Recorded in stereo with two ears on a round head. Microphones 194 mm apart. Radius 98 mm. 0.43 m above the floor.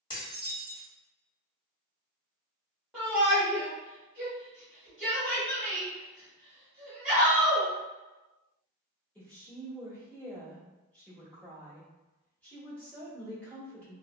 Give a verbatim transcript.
Who are you? Get get away from me! No! "If she were here," she would cry, "she would certainly comfort me."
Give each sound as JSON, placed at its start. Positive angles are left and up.
{"t": 0.1, "sound": "dishes clattering", "side_deg": 25, "distance_m": 1.0}
{"t": 2.9, "sound": "a shout", "side_deg": -5, "distance_m": 1.4}
{"t": 9.2, "sound": "a woman speaking", "side_deg": 5, "distance_m": 1.2}